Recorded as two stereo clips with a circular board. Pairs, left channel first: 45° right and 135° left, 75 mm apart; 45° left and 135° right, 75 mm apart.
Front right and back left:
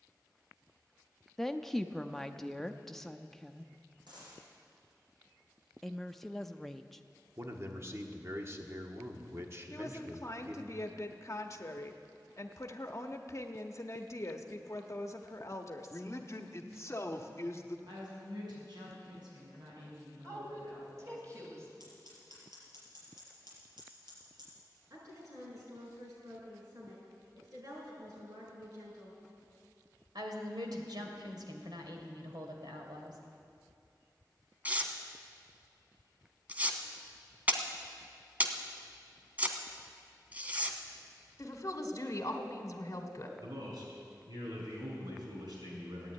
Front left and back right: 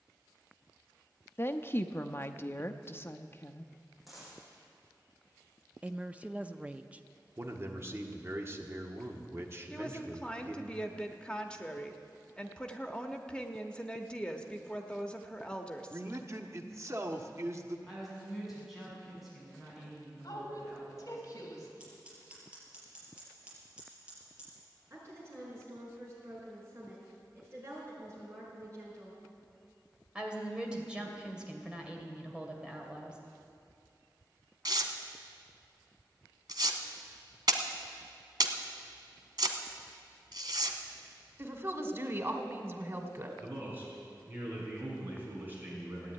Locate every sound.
1.4 s a woman speaking: 35° left, 0.7 m
4.1 s a dropped coin: 135° left, 6.5 m
5.8 s a woman speaking: 125° right, 0.5 m
7.4 s a man speaking: straight behind, 1.4 m
9.7 s a woman speaking: 30° right, 0.9 m
15.9 s a man speaking: 90° right, 1.2 m
17.9 s a woman speaking: 135° left, 7 m
20.2 s a woman speaking: 90° left, 3.5 m
21.8 s scissors: 150° left, 5 m
24.9 s a woman speaking: 170° left, 6.5 m
30.1 s a woman speaking: 145° left, 2.5 m
34.6 s tearing paper: 155° right, 1.2 m
41.4 s a woman speaking: 85° right, 2.0 m
43.4 s a man speaking: 160° left, 5.5 m